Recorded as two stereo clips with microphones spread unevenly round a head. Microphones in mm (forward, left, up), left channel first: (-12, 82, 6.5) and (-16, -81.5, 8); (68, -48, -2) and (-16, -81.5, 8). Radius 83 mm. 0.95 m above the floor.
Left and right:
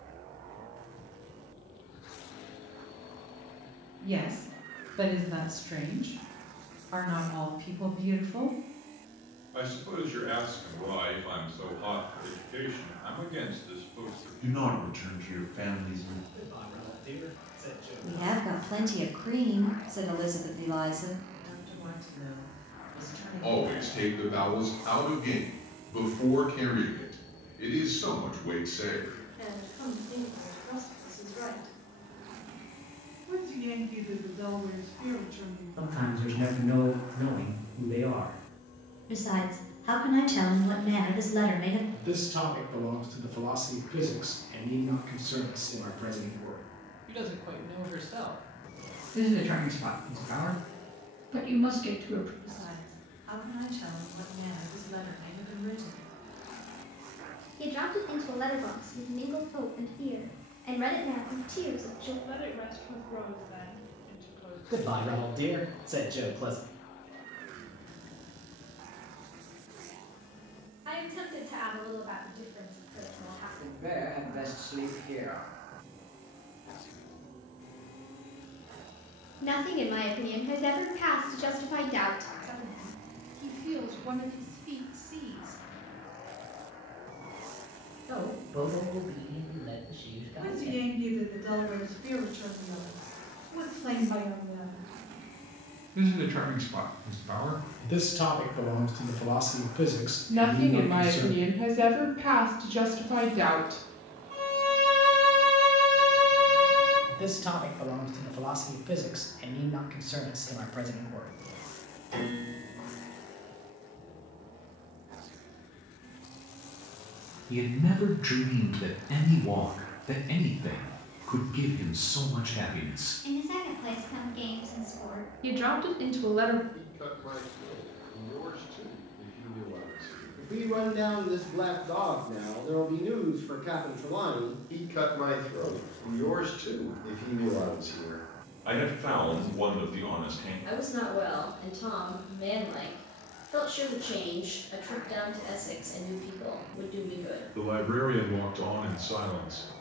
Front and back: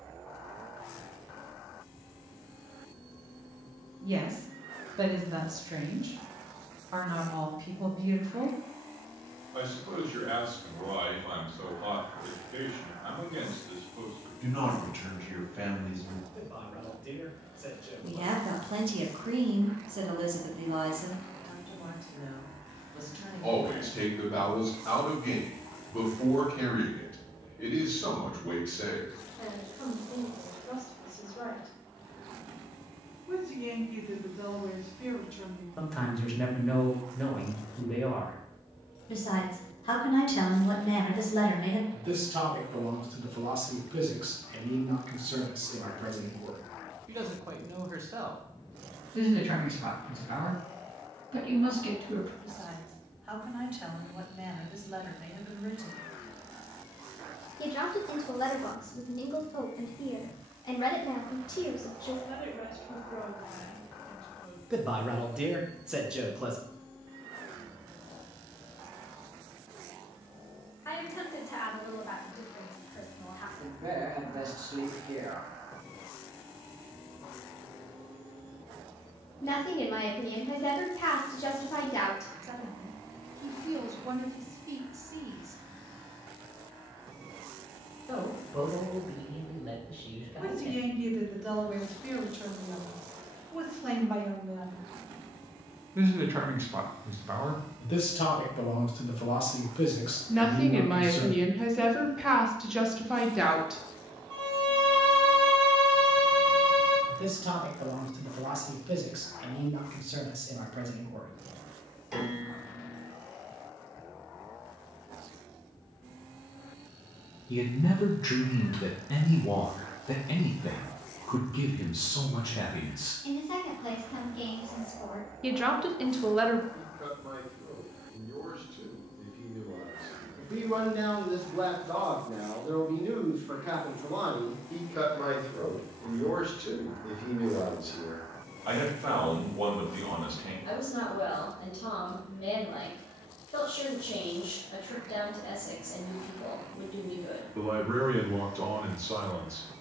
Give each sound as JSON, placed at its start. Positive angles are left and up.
{"t": 4.0, "sound": "a woman speaking", "azimuth_deg": -140, "distance_m": 0.7}
{"t": 9.5, "sound": "a man speaking", "azimuth_deg": -120, "distance_m": 1.2}
{"t": 14.4, "sound": "a man speaking", "azimuth_deg": -90, "distance_m": 1.8}
{"t": 16.3, "sound": "a man speaking", "azimuth_deg": -80, "distance_m": 1.9}
{"t": 18.0, "sound": "a woman speaking", "azimuth_deg": -155, "distance_m": 0.5}
{"t": 21.4, "sound": "a woman speaking", "azimuth_deg": -80, "distance_m": 1.3}
{"t": 23.4, "sound": "a man speaking", "azimuth_deg": 90, "distance_m": 1.2}
{"t": 29.4, "sound": "a woman speaking", "azimuth_deg": 80, "distance_m": 1.0}
{"t": 33.3, "sound": "a woman speaking", "azimuth_deg": -65, "distance_m": 1.4}
{"t": 35.8, "sound": "a man speaking", "azimuth_deg": -65, "distance_m": 1.3}
{"t": 39.1, "sound": "a woman speaking", "azimuth_deg": 40, "distance_m": 1.0}
{"t": 41.9, "sound": "a man speaking", "azimuth_deg": -140, "distance_m": 1.5}
{"t": 47.1, "sound": "a man speaking", "azimuth_deg": -115, "distance_m": 0.6}
{"t": 49.1, "sound": "a man speaking", "azimuth_deg": -135, "distance_m": 1.8}
{"t": 52.4, "sound": "a woman speaking", "azimuth_deg": -80, "distance_m": 1.8}
{"t": 57.6, "sound": "a woman speaking", "azimuth_deg": 10, "distance_m": 0.6}
{"t": 62.2, "sound": "a woman speaking", "azimuth_deg": 75, "distance_m": 0.5}
{"t": 64.7, "sound": "a man speaking", "azimuth_deg": -75, "distance_m": 0.7}
{"t": 70.8, "sound": "a woman speaking", "azimuth_deg": -30, "distance_m": 1.2}
{"t": 73.6, "sound": "a man speaking", "azimuth_deg": -115, "distance_m": 1.4}
{"t": 79.4, "sound": "a woman speaking", "azimuth_deg": 65, "distance_m": 0.7}
{"t": 82.4, "sound": "a woman speaking", "azimuth_deg": -110, "distance_m": 0.7}
{"t": 88.1, "sound": "a man speaking", "azimuth_deg": -55, "distance_m": 1.3}
{"t": 90.4, "sound": "a woman speaking", "azimuth_deg": -75, "distance_m": 1.5}
{"t": 96.0, "sound": "a man speaking", "azimuth_deg": -95, "distance_m": 0.7}
{"t": 97.8, "sound": "a man speaking", "azimuth_deg": 35, "distance_m": 0.8}
{"t": 100.3, "sound": "a woman speaking", "azimuth_deg": -70, "distance_m": 0.7}
{"t": 104.3, "sound": "a violin", "azimuth_deg": -140, "distance_m": 1.4}
{"t": 107.1, "sound": "a man speaking", "azimuth_deg": -175, "distance_m": 0.8}
{"t": 112.1, "sound": "a piano", "azimuth_deg": -75, "distance_m": 1.8}
{"t": 117.5, "sound": "a man speaking", "azimuth_deg": 20, "distance_m": 0.5}
{"t": 123.2, "sound": "a woman speaking", "azimuth_deg": 35, "distance_m": 0.8}
{"t": 125.4, "sound": "a woman speaking", "azimuth_deg": -75, "distance_m": 0.7}
{"t": 126.7, "sound": "a man speaking", "azimuth_deg": 125, "distance_m": 0.9}
{"t": 130.4, "sound": "a man speaking", "azimuth_deg": -85, "distance_m": 1.4}
{"t": 134.7, "sound": "a man speaking", "azimuth_deg": 100, "distance_m": 1.0}
{"t": 138.7, "sound": "a man speaking", "azimuth_deg": -135, "distance_m": 1.3}
{"t": 140.6, "sound": "a woman speaking", "azimuth_deg": 30, "distance_m": 1.1}
{"t": 147.6, "sound": "a man speaking", "azimuth_deg": -100, "distance_m": 1.7}